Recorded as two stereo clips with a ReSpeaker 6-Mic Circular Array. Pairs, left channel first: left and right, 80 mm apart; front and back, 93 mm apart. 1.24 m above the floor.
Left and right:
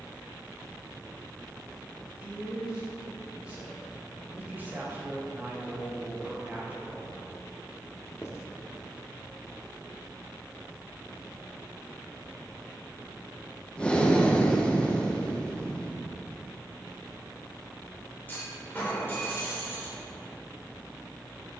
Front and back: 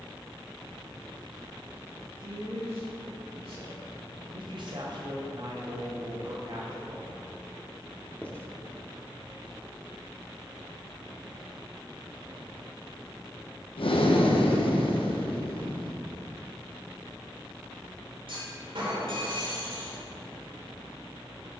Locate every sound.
2.2 s a man speaking: 165° right, 1.6 m
4.3 s a man speaking: 155° right, 1.1 m
8.2 s writing: 65° left, 0.9 m
13.8 s breathing: 15° left, 1.0 m
18.3 s a clunk: 155° left, 2.5 m